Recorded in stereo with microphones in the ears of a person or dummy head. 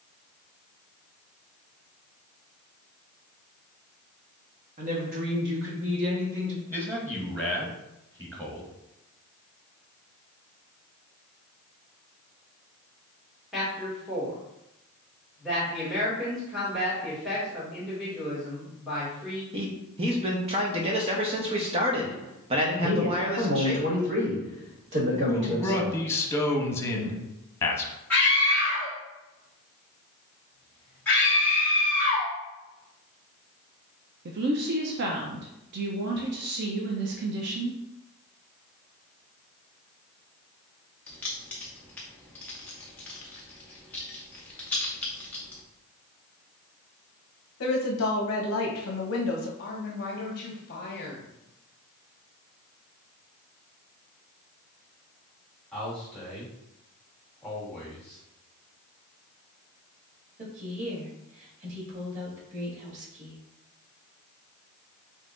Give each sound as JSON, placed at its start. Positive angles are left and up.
{"t": 4.8, "sound": "a woman speaking", "side_deg": -40, "distance_m": 1.1}
{"t": 6.7, "sound": "a man speaking", "side_deg": -15, "distance_m": 0.9}
{"t": 13.5, "sound": "a man speaking", "side_deg": 0, "distance_m": 2.0}
{"t": 19.5, "sound": "a man speaking", "side_deg": -30, "distance_m": 0.8}
{"t": 22.8, "sound": "a man speaking", "side_deg": -60, "distance_m": 1.7}
{"t": 25.3, "sound": "a man speaking", "side_deg": 15, "distance_m": 0.8}
{"t": 28.1, "sound": "a scream", "side_deg": 10, "distance_m": 1.3}
{"t": 34.2, "sound": "a woman speaking", "side_deg": -60, "distance_m": 0.5}
{"t": 41.1, "sound": "keys jangling", "side_deg": 10, "distance_m": 0.8}
{"t": 47.6, "sound": "a woman speaking", "side_deg": 70, "distance_m": 0.9}
{"t": 49.6, "sound": "a woman speaking", "side_deg": 45, "distance_m": 1.2}
{"t": 55.7, "sound": "a man speaking", "side_deg": 5, "distance_m": 1.9}
{"t": 60.4, "sound": "a woman speaking", "side_deg": -45, "distance_m": 2.0}